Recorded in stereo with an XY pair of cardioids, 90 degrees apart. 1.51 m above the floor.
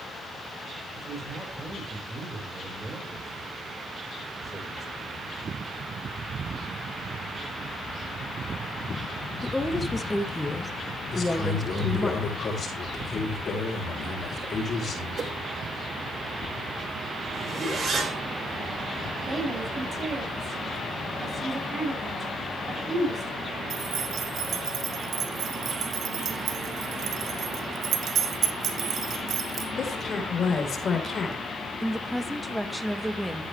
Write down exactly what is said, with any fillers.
There's not only to do with it, the oldest was eight years, the youngest two months. The cave bear and ages. They made materials, see the agriculture of industry. This cat was for a cat, in the present direction of the wind.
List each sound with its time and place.
0.9 s a man speaking: 30° right, 6 m
9.4 s a woman speaking: 15° left, 2.5 m
11.1 s a man speaking: 50° left, 7 m
15.2 s a whoosh: 50° right, 1.8 m
17.3 s a zipper: 45° right, 6.5 m
19.2 s a woman speaking: 40° right, 9 m
23.7 s keys jangling: 65° right, 2 m
29.8 s a woman speaking: 50° left, 4.5 m
31.8 s a woman speaking: straight ahead, 1.9 m